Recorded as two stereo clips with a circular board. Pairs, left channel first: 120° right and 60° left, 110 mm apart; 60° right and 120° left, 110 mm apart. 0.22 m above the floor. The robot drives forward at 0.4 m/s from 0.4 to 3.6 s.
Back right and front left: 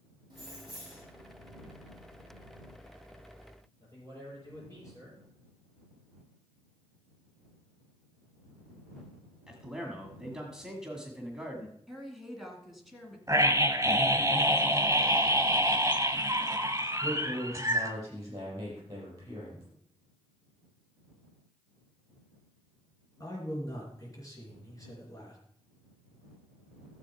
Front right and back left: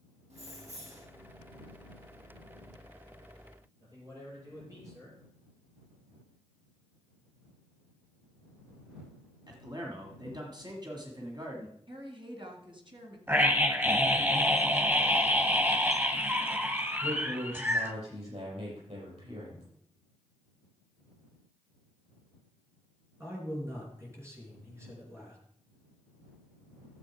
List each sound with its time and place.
0.3 s keys jangling: 105° left, 5 m; by 1.0 s 110° left, 5 m
3.8 s a man speaking: straight behind, 7 m
9.5 s a man speaking: 140° left, 1.6 m
11.9 s a woman speaking: 150° left, 1.9 m
13.3 s a scream: 80° left, 1.6 m
17.0 s a woman speaking: 120° left, 7 m
23.2 s a man speaking: 175° right, 3.5 m